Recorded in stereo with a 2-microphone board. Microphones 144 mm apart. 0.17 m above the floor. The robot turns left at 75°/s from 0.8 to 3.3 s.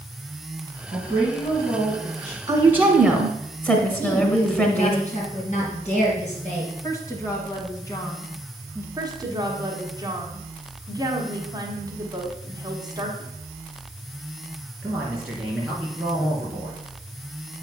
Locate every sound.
0.9 s a woman speaking: 135° right, 3.5 m; by 2.4 s 115° left, 3.5 m
2.5 s a woman speaking: 135° right, 1.3 m; by 5.0 s 160° left, 1.3 m
4.0 s a woman speaking: 45° left (ahead or behind), 3 m
6.8 s a woman speaking: 20° left (ahead or behind), 1.3 m
9.0 s a woman speaking: 25° right (ahead or behind), 1.2 m
14.8 s a man speaking: centre (ahead or behind), 3.5 m